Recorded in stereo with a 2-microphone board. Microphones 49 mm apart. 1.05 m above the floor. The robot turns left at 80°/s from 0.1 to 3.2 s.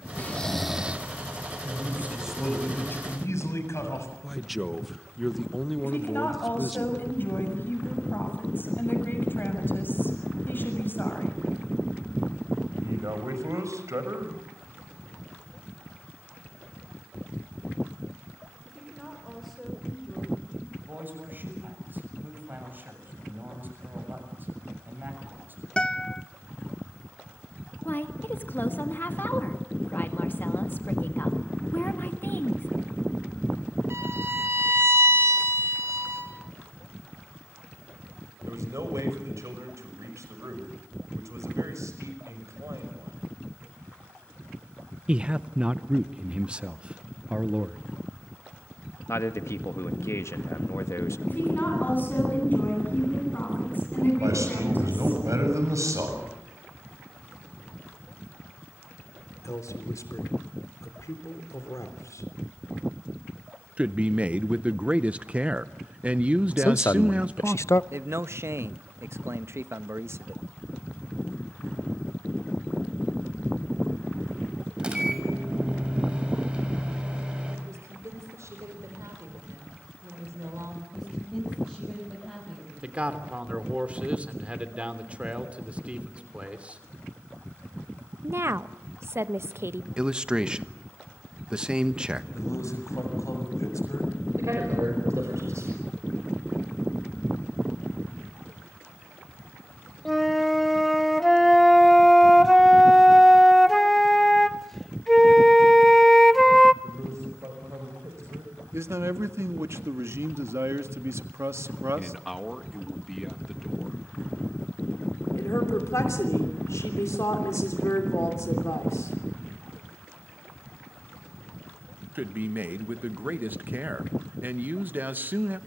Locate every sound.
0.2 s snoring: 35° left, 1.0 m; by 1.1 s 40° right, 1.0 m
1.6 s a man speaking: 120° right, 6 m; by 4.1 s 115° left, 6 m
4.2 s a man speaking: 5° right (ahead or behind), 1.1 m
5.8 s a woman speaking: 40° left (ahead or behind), 6.5 m
12.7 s a man speaking: 85° right, 5 m
18.7 s a woman speaking: centre (ahead or behind), 3.5 m
20.8 s a man speaking: 40° right (ahead or behind), 7 m
25.8 s a guitar: 15° left (ahead or behind), 0.7 m
27.9 s a woman speaking: 40° left (ahead or behind), 1.9 m
33.9 s a violin: 60° right (ahead or behind), 5.5 m
38.5 s a man speaking: 75° right (ahead or behind), 6 m
45.1 s a man speaking: 20° right (ahead or behind), 0.7 m
49.1 s a man speaking: 60° left (ahead or behind), 1.7 m
51.3 s a woman speaking: 40° left (ahead or behind), 9.5 m
54.2 s a man speaking: 85° right, 7.5 m
59.4 s a man speaking: 80° left, 4 m
63.8 s a man speaking: 25° right (ahead or behind), 0.5 m
66.6 s a man speaking: 65° left (ahead or behind), 0.6 m
67.9 s a man speaking: 55° right (ahead or behind), 0.8 m
74.8 s a microwave: 20° right (ahead or behind), 6.5 m
77.7 s a woman speaking: 70° right (ahead or behind), 4 m
80.9 s a woman speaking: 10° right (ahead or behind), 7 m
82.8 s a man speaking: 25° right (ahead or behind), 3 m
88.2 s a woman speaking: 55° right (ahead or behind), 1.0 m
90.0 s a man speaking: 15° right (ahead or behind), 1.2 m
92.3 s a man speaking: 80° left, 6 m
94.4 s a man speaking: 70° right (ahead or behind), 5.5 m
100.0 s a flute: 5° left (ahead or behind), 0.9 m
106.8 s a man speaking: 80° right, 5 m
108.7 s a man speaking: 60° right (ahead or behind), 1.7 m
112.0 s a man speaking: 5° right (ahead or behind), 1.7 m
115.3 s a woman speaking: 70° left (ahead or behind), 3 m
122.2 s a man speaking: 40° right (ahead or behind), 1.3 m